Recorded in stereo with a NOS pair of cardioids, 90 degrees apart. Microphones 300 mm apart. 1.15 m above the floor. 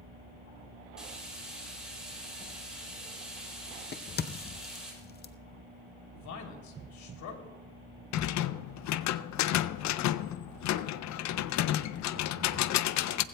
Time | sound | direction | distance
1.0 | frying | straight ahead | 6.5 m
3.9 | a crack | 35° left | 0.7 m
6.1 | a man speaking | 70° left | 3 m
8.1 | a rattle | 70° left | 0.5 m